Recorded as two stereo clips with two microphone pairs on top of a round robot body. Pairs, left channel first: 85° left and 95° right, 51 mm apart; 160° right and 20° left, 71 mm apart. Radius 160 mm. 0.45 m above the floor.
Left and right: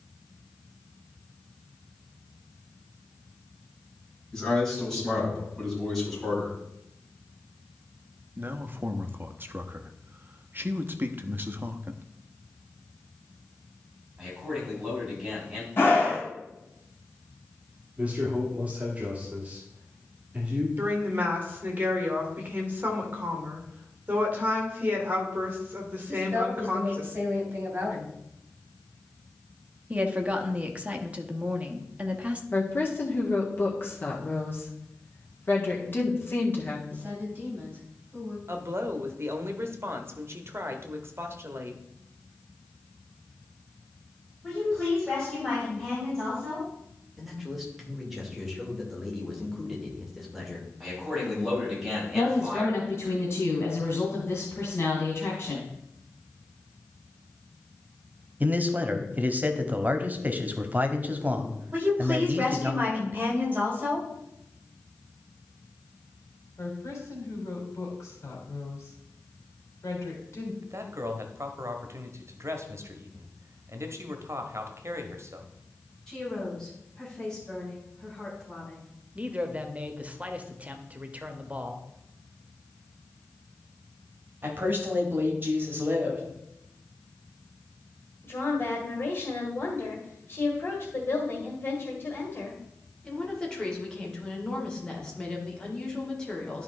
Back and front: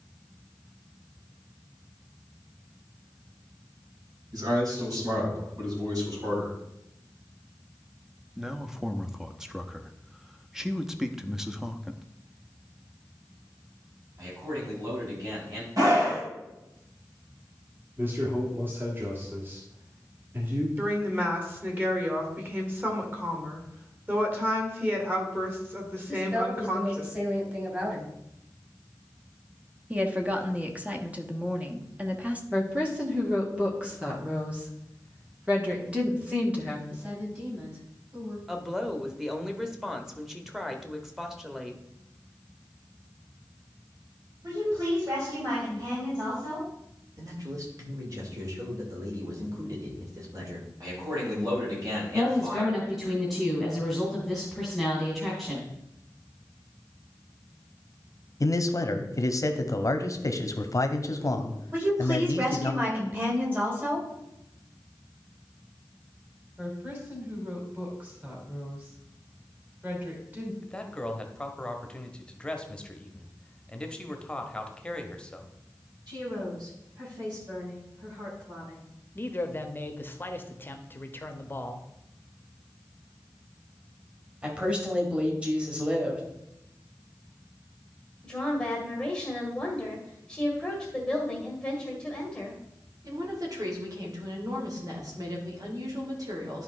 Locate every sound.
4.3 s a man speaking: 5° left, 4.5 m; by 6.5 s straight ahead, 6 m
8.4 s a man speaking: 65° right, 0.8 m
14.2 s a man speaking: 20° right, 4 m
15.8 s a scream: 45° left, 4 m
18.0 s a man speaking: 30° right, 1.8 m
20.8 s a woman speaking: 40° right, 2 m
26.1 s a woman speaking: 45° right, 3 m
29.9 s a woman speaking: 40° right, 1.3 m
32.5 s a woman speaking: 85° left, 1.7 m
36.9 s a woman speaking: 40° right, 3.5 m
38.5 s a woman speaking: 65° right, 1.3 m
44.4 s a woman speaking: 10° left, 5 m
47.2 s a man speaking: 5° right, 2.5 m
50.8 s a man speaking: 5° right, 4.5 m
52.1 s a woman speaking: 105° left, 2.5 m
58.4 s a man speaking: 150° right, 1.1 m
61.7 s a woman speaking: 40° right, 2.5 m
66.6 s a woman speaking: 80° left, 3 m
70.6 s a man speaking: 90° right, 1.1 m
76.1 s a woman speaking: 10° left, 4.5 m
79.2 s a man speaking: 145° right, 1.2 m
84.4 s a woman speaking: 50° right, 2 m
88.2 s a woman speaking: 115° left, 1.9 m
93.0 s a woman speaking: 20° left, 2.5 m